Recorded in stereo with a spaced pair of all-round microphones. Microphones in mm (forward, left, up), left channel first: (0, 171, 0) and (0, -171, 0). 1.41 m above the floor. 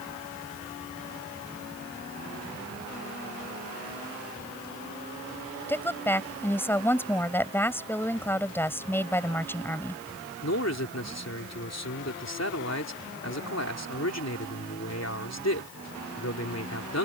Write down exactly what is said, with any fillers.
Dick looked back, and he saw once more that vast billowing cloud of dust made by the marching army. Nor is it necessary to assume that the satellites, as a class, originated in the way ours did, though they may have done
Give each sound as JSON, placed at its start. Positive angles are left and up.
{"t": 5.7, "sound": "a woman speaking", "side_deg": 5}
{"t": 10.4, "sound": "a man speaking", "side_deg": 50}